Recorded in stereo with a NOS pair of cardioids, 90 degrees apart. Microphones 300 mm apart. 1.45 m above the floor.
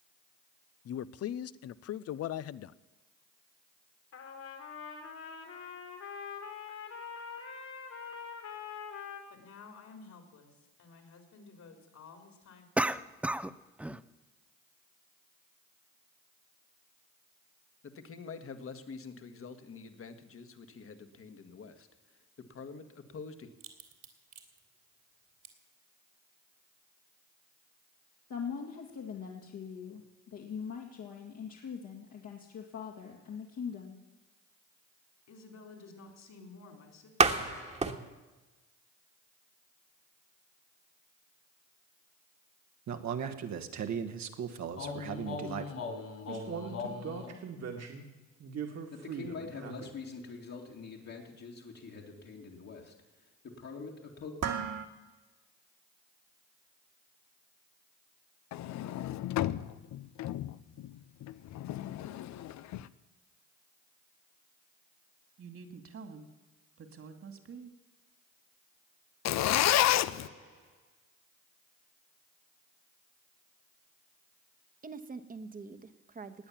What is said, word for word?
You were pleased and approved of what I had done. But now I am helpless, and my husband devotes all his time to me. That the king might have less reason to exult in the advantages which he had obtained in the West, the Parliament opposed him. Someone has given them to you, that you might join in treason against your father and the kingdom. Isabella does not seem more my sister. Not long after this, Teddy and his schoolfellows were having a delightful. Just wanted to dodge convention and give her that the king might have less reason to exult in the advantages which he had obtained in the West. The Parliament opposed. You needn't tell him, but so it must be. Innocent indeed, cried the queen.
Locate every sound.
0.8 s a man speaking: 55° left, 0.6 m
4.1 s a trumpet: 65° left, 3.5 m
9.3 s a woman speaking: 65° left, 3.5 m
12.8 s a cough: 5° right, 0.6 m
17.8 s a man speaking: 45° left, 1.6 m
23.6 s a crack: 65° right, 3 m
28.3 s a woman speaking: 65° left, 2 m
35.3 s a woman speaking: 60° left, 4 m
37.2 s a door slam: 25° right, 1.5 m
42.9 s a man speaking: 65° right, 1.4 m
44.8 s singing: 55° left, 3.5 m
46.3 s a man speaking: 55° right, 2 m
48.9 s a man speaking: 60° left, 2.5 m
54.4 s dishes clattering: 60° right, 2 m
58.5 s a sliding door: 70° left, 0.6 m
65.4 s a woman speaking: 50° right, 2 m
69.2 s a zipper: 65° left, 0.6 m
74.8 s a woman speaking: 30° right, 1.2 m